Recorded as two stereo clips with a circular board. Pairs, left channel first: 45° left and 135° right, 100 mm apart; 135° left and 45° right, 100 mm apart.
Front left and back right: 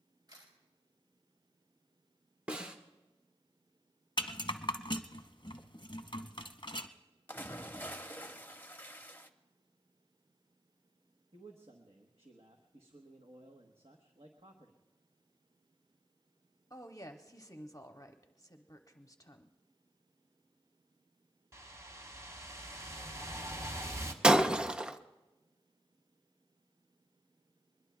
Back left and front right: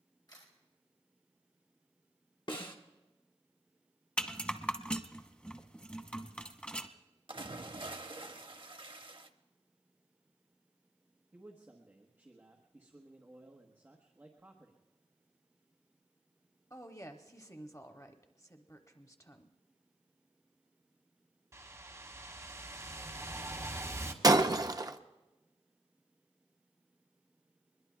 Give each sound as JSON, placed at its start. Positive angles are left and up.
{"t": 0.3, "sound": "a camera shutter", "azimuth_deg": 180, "distance_m": 3.5}
{"t": 2.5, "sound": "a snare drum", "azimuth_deg": 150, "distance_m": 1.2}
{"t": 4.2, "sound": "a rattle", "azimuth_deg": 60, "distance_m": 0.7}
{"t": 7.3, "sound": "a splash", "azimuth_deg": -25, "distance_m": 0.8}
{"t": 11.3, "sound": "a man speaking", "azimuth_deg": -115, "distance_m": 1.2}
{"t": 16.7, "sound": "a woman speaking", "azimuth_deg": 90, "distance_m": 0.8}
{"t": 21.5, "sound": "a whoosh", "azimuth_deg": -90, "distance_m": 1.4}
{"t": 24.2, "sound": "breaking glass", "azimuth_deg": -60, "distance_m": 0.6}